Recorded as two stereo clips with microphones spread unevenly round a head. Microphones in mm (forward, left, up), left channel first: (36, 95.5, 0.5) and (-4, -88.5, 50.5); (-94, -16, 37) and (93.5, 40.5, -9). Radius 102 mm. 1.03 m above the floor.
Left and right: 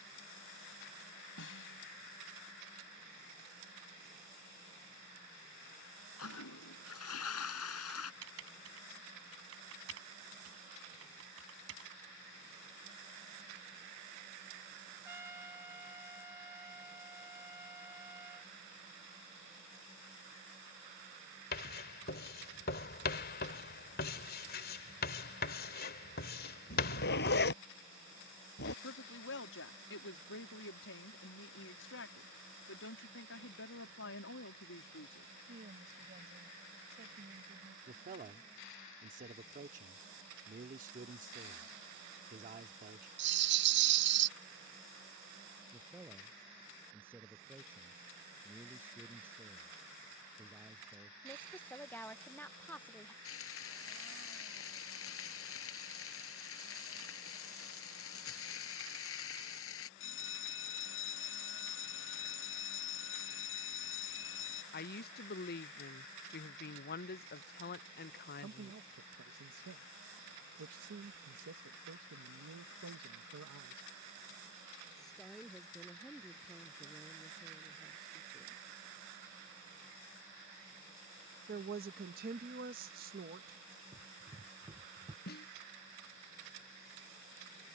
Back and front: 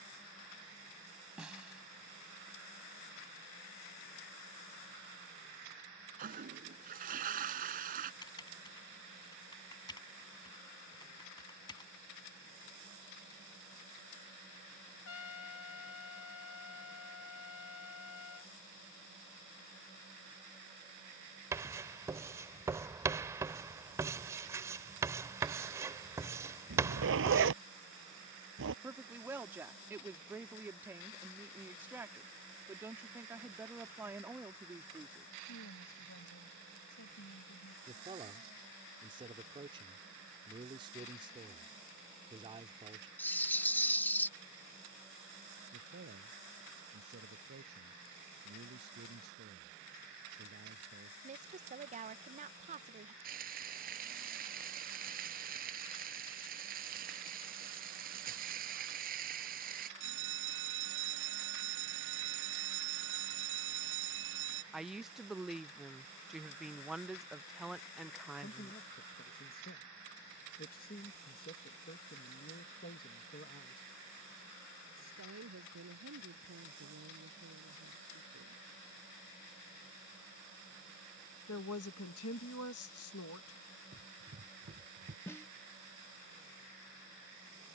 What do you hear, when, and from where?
1.4 s a snare drum: 105° left
6.2 s a toilet flushing: 70° left
8.2 s typing on a keyboard: 95° right
15.1 s a trumpet: straight behind
21.5 s writing: 105° left
26.7 s a zipper: 45° left
28.8 s a woman speaking: 95° left
35.5 s a woman speaking: 150° right
37.9 s a man speaking: 50° right
43.2 s a rattle: 75° right
45.7 s a man speaking: 25° right
51.2 s a woman speaking: 15° left
53.2 s frying: 65° left
60.0 s a bell: 50° left
64.7 s a woman speaking: 100° left
68.4 s a man speaking: 115° right
75.0 s a woman speaking: 10° right
81.5 s a woman speaking: 150° right
83.9 s running footsteps: 35° right
85.3 s a snare drum: 115° left